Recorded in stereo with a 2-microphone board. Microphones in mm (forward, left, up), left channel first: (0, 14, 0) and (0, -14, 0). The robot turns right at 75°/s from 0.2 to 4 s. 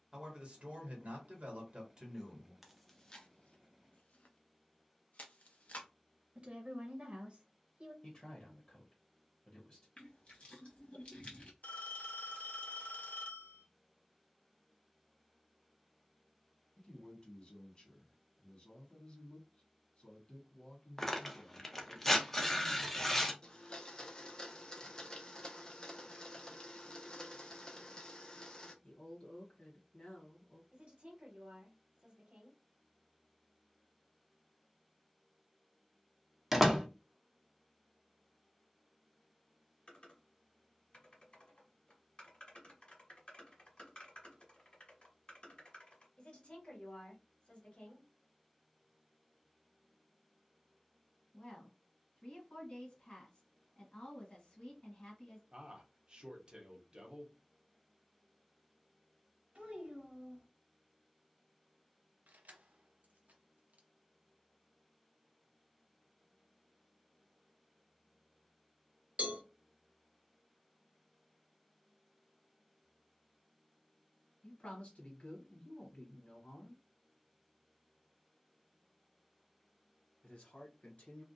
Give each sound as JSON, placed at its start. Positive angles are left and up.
{"t": 0.1, "sound": "a man speaking", "azimuth_deg": -160, "distance_m": 1.3}
{"t": 2.6, "sound": "chewing", "side_deg": -5, "distance_m": 0.6}
{"t": 6.3, "sound": "a woman speaking", "side_deg": -45, "distance_m": 1.2}
{"t": 8.0, "sound": "a man speaking", "side_deg": 35, "distance_m": 1.1}
{"t": 10.0, "sound": "crushing", "side_deg": 45, "distance_m": 1.5}
{"t": 11.6, "sound": "a phone ringing", "side_deg": 70, "distance_m": 0.7}
{"t": 16.8, "sound": "a man speaking", "side_deg": 35, "distance_m": 1.2}
{"t": 21.0, "sound": "tearing paper", "side_deg": 15, "distance_m": 0.5}
{"t": 23.4, "sound": "a blender", "side_deg": 30, "distance_m": 0.5}
{"t": 28.8, "sound": "a woman speaking", "side_deg": 40, "distance_m": 1.3}
{"t": 30.7, "sound": "a woman speaking", "side_deg": -50, "distance_m": 1.0}
{"t": 36.5, "sound": "a door slam", "side_deg": -10, "distance_m": 0.5}
{"t": 39.9, "sound": "typing on a keyboard", "side_deg": 45, "distance_m": 1.3}
{"t": 46.2, "sound": "a woman speaking", "side_deg": 45, "distance_m": 1.3}
{"t": 51.3, "sound": "a woman speaking", "side_deg": 45, "distance_m": 1.5}
{"t": 55.5, "sound": "a man speaking", "side_deg": -30, "distance_m": 1.0}
{"t": 59.5, "sound": "a child speaking", "side_deg": -45, "distance_m": 1.0}
{"t": 62.3, "sound": "keys jangling", "side_deg": -70, "distance_m": 0.6}
{"t": 69.2, "sound": "a cowbell", "side_deg": -55, "distance_m": 0.9}
{"t": 74.4, "sound": "a man speaking", "side_deg": 40, "distance_m": 1.3}
{"t": 80.2, "sound": "a man speaking", "side_deg": 50, "distance_m": 1.3}